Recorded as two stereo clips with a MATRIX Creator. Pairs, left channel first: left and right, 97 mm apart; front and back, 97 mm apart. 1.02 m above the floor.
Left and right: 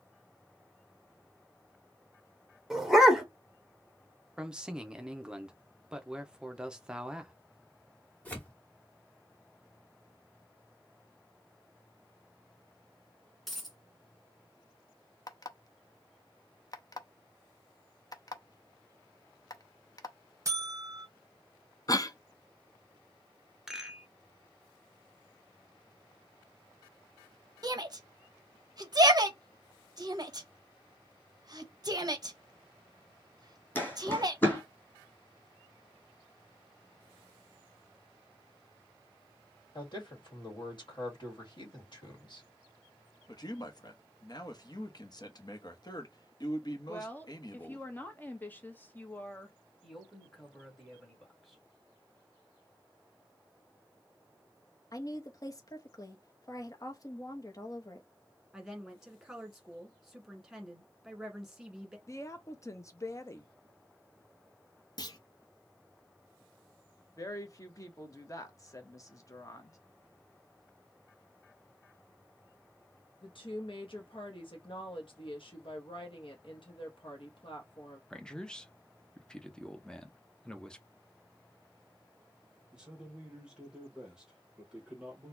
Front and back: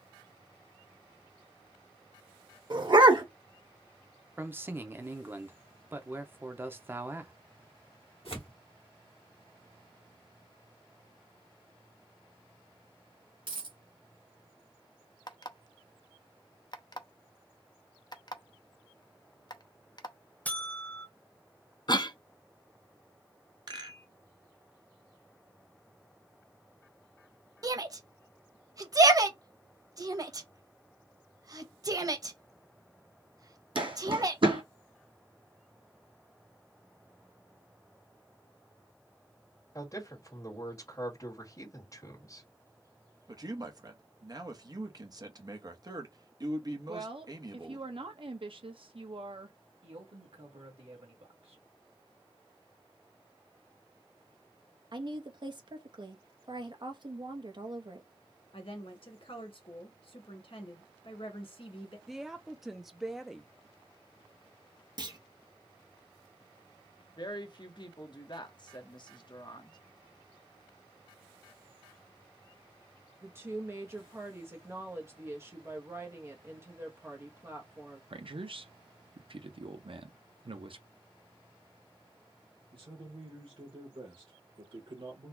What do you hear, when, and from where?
2.7 s a dog barking: 175° right, 1.0 m
4.4 s a man speaking: 155° right, 0.6 m
8.2 s tearing paper: 15° left, 1.4 m
13.5 s a dropped coin: straight behind, 1.6 m
15.3 s an alarm clock: 40° left, 0.6 m
20.4 s a buzzer: 65° right, 0.7 m
21.9 s a cough: 40° left, 0.6 m
23.7 s a rattle: 175° right, 0.8 m
27.6 s a shout: 130° right, 0.8 m
33.8 s footsteps: 160° left, 2.5 m
39.8 s a man speaking: 55° left, 1.6 m
43.3 s a man speaking: 130° left, 0.9 m
46.9 s a woman speaking: 160° left, 0.9 m
49.8 s a man speaking: straight behind, 2.0 m
54.9 s a woman speaking: 140° left, 0.9 m
58.5 s a woman speaking: 5° right, 1.6 m
62.1 s a woman speaking: 95° left, 0.5 m
65.0 s a clunk: 135° left, 0.8 m
67.2 s a woman speaking: 35° left, 1.0 m
73.2 s a woman speaking: 115° left, 0.8 m
78.1 s a man speaking: 170° left, 0.7 m
82.7 s a man speaking: 170° right, 1.4 m